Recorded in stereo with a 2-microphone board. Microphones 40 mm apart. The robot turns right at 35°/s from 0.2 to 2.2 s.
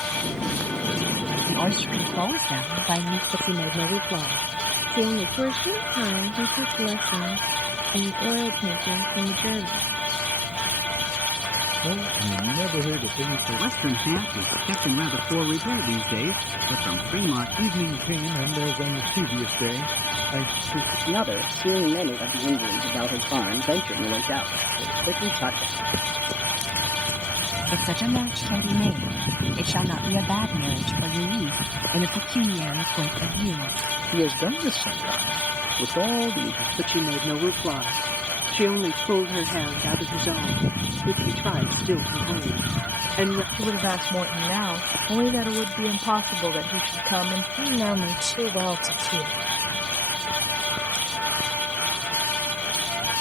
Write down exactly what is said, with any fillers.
Or she could fall down by mistake he made no reply. So only for a short time he took lessons in oil painting from the German. Oh, I never heard of anything. Western hat is kept in rather poor repair these days, but from Fremont evening came, and as on the previous day, I shook. The other, seeing many of the Indians about his farm, ventured and went out. It was quickly shot down. If such a match can be made, it shall not be a bad marriage for your youth in a pecuniary point of view. He has done this sometimes. With all these, but she made no reply. She only pulled her hand out of his own, which he tried still to hold. And she would have asked Morton now, only that it would be impossible that he should come, and he knew me too well to fear.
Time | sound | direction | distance
1.5 | a woman speaking | 15° left (ahead or behind) | ?
3.3 | a woman speaking | 75° right (ahead or behind) | ?
5.4 | a woman speaking | 20° right (ahead or behind) | ?
11.8 | a man speaking | 15° right (ahead or behind) | ?
13.5 | a man speaking | 65° right (ahead or behind) | ?
17.6 | a man speaking | 65° right (ahead or behind) | ?
21.1 | a man speaking | 25° left (ahead or behind) | ?
27.7 | a woman speaking | 5° left (ahead or behind) | ?
34.1 | a man speaking | 5° right (ahead or behind) | ?
36.8 | a woman speaking | 30° right (ahead or behind) | ?
43.5 | a woman speaking | 20° right (ahead or behind) | ?
47.6 | a woman speaking | 15° right (ahead or behind) | ?